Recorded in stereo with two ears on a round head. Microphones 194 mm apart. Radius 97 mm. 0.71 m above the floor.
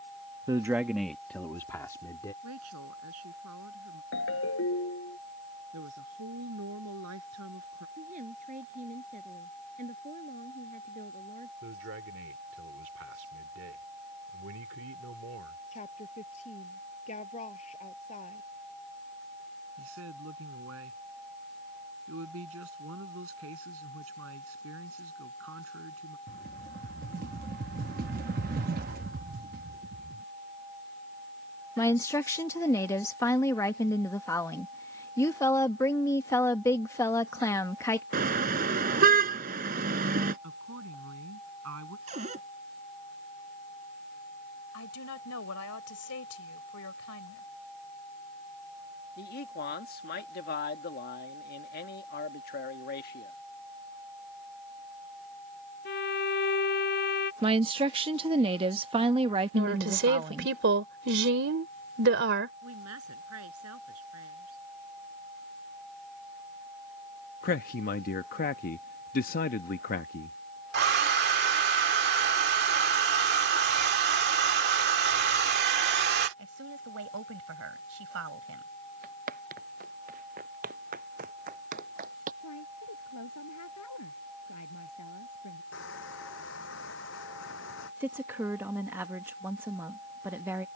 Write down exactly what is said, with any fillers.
The dragon ate till it was past midday. Rachel, as she followed her, there was a whole normal lifetime of crime. To him, trade came in steadily, and before long he had to build a large... The dragon ate till it was past midday, and when he could eat no more... Chapter fifteen. Gavroche outside. He said, looking away, "It would be just one of those cases in which my experiences go contrary to my..." My instruction to the natives finally ripened into the following. You fella, bring me fella, big fella, clam, kite... Accordingly, I would... I do not know what I ought to say to you for your kindness. The equants might divide the line in any arbitrary ratio. My instruction to the natives finally ripened into the following. In order to save the people, Jean d'Arc. We mustn't pray selfish prayers. Cracky, my dear, cracky. Decidedly cracky. As soon as the way opened for her, she followed him. Why, it is close on the half hour, cried Marcella, springing. Fits occurred on an average once a month, but it varied.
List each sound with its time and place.
0.5 s a man speaking: 20° right (ahead or behind); by 2.3 s 20° left (ahead or behind)
2.4 s a woman speaking: 80° right
4.1 s a ringtone: 65° left (ahead or behind)
5.7 s a woman speaking: 80° right
8.0 s a woman speaking: 35° right (ahead or behind)
11.6 s a man speaking: 65° right (ahead or behind)
15.7 s a woman speaking: 35° left (ahead or behind)
19.8 s a man speaking: 70° right (ahead or behind)
26.3 s a rattle: 45° right (ahead or behind)
31.8 s a woman speaking: 15° left (ahead or behind)
38.1 s a car horn: 40° right (ahead or behind)
40.4 s a woman speaking: 75° right (ahead or behind)
42.1 s a cupboard door: 35° right (ahead or behind)
44.7 s a woman speaking: 80° left
49.2 s a man speaking: 45° left (ahead or behind)
55.9 s a violin: 50° left (ahead or behind)
57.4 s a woman speaking: 25° right (ahead or behind)
59.5 s a woman speaking: 55° right (ahead or behind)
62.6 s a woman speaking: 75° right (ahead or behind)
67.4 s a man speaking: 40° left (ahead or behind)
70.7 s a hair dryer: 50° right (ahead or behind)
76.4 s a woman speaking: 70° right (ahead or behind)
79.0 s footsteps: 40° right (ahead or behind)
82.4 s a woman speaking: 85° left
85.7 s crushing: 60° left (ahead or behind)
88.0 s a woman speaking: 10° right (ahead or behind)